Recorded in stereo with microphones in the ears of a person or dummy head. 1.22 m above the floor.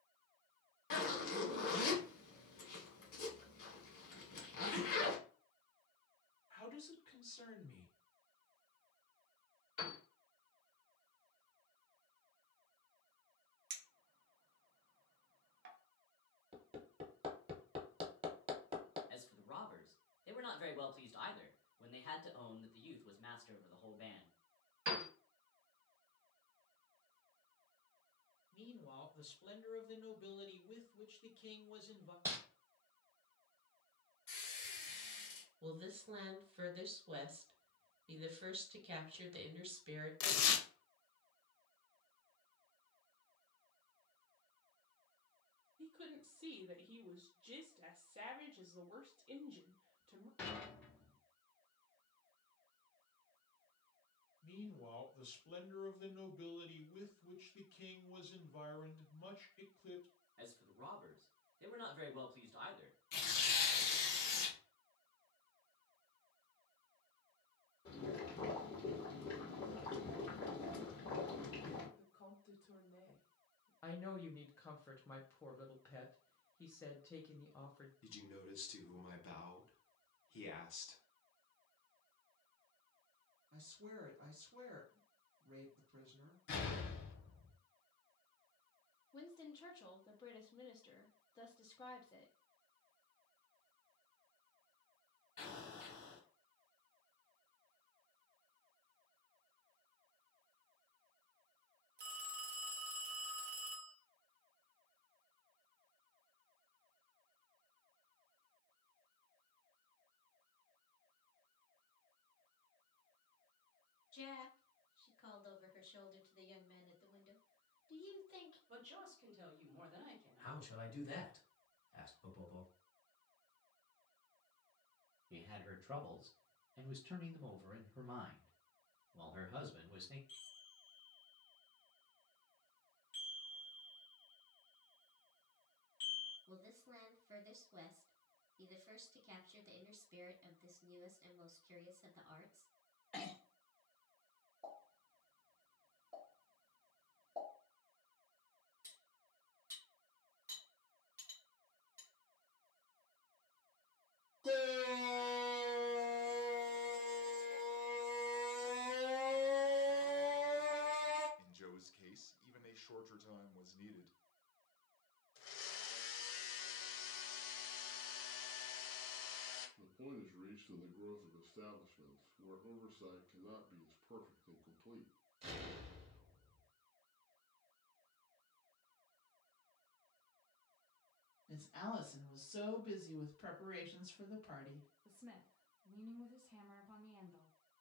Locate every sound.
0.9 s a zipper: 55° left (ahead or behind), 1.4 m
6.5 s a man speaking: 30° left (ahead or behind), 1.8 m
9.8 s a piano: 30° left (ahead or behind), 1.9 m
13.7 s a clink: 60° right (ahead or behind), 0.5 m
16.5 s hammering: 35° right (ahead or behind), 0.8 m
19.1 s a man speaking: 65° left (ahead or behind), 1.7 m
24.9 s a piano: 65° right (ahead or behind), 1.1 m
28.5 s a man speaking: 60° left (ahead or behind), 1.0 m
32.2 s crumpling: 20° right (ahead or behind), 0.6 m
34.3 s a squeak: 30° left (ahead or behind), 1.6 m
35.6 s a woman speaking: 35° right (ahead or behind), 1.0 m
40.2 s tearing paper: 75° left (ahead or behind), 0.8 m
45.8 s a woman speaking: 35° right (ahead or behind), 1.1 m
50.4 s dishes clattering: centre (ahead or behind), 1.3 m
54.4 s a man speaking: 50° left (ahead or behind), 1.3 m
60.4 s a man speaking: 60° right (ahead or behind), 0.9 m
63.1 s tearing paper: 45° left (ahead or behind), 1.1 m
67.8 s boiling: 25° left (ahead or behind), 1.7 m
72.0 s a woman speaking: 55° left (ahead or behind), 1.2 m
73.8 s a woman speaking: 10° left (ahead or behind), 0.6 m
78.0 s a man speaking: 65° left (ahead or behind), 1.2 m
83.5 s a woman speaking: 60° right (ahead or behind), 0.9 m
86.5 s an explosion: 55° left (ahead or behind), 1.7 m
89.1 s a woman speaking: 20° left (ahead or behind), 0.8 m
95.4 s an explosion: 20° left (ahead or behind), 1.3 m
102.0 s a phone ringing: 55° right (ahead or behind), 0.7 m
114.1 s a woman speaking: 35° left (ahead or behind), 1.5 m
118.7 s a woman speaking: 40° right (ahead or behind), 1.4 m
120.4 s a man speaking: 45° left (ahead or behind), 1.8 m
125.3 s a man speaking: 20° right (ahead or behind), 0.7 m
130.3 s a chime: 45° left (ahead or behind), 1.6 m
136.5 s a woman speaking: 20° right (ahead or behind), 0.8 m
143.1 s a clink: centre (ahead or behind), 1.5 m
144.6 s a pop: 15° right (ahead or behind), 1.1 m
148.8 s cutlery clinking: 20° right (ahead or behind), 0.9 m
154.4 s a shout: 5° right (ahead or behind), 0.6 m
161.4 s a man speaking: 85° left, 0.6 m
165.3 s a blender: 70° left (ahead or behind), 0.7 m
169.8 s a man speaking: 30° right (ahead or behind), 0.6 m
175.4 s an explosion: 35° right (ahead or behind), 0.8 m
181.5 s a woman speaking: 30° left (ahead or behind), 1.3 m
185.1 s a woman speaking: 15° right (ahead or behind), 0.7 m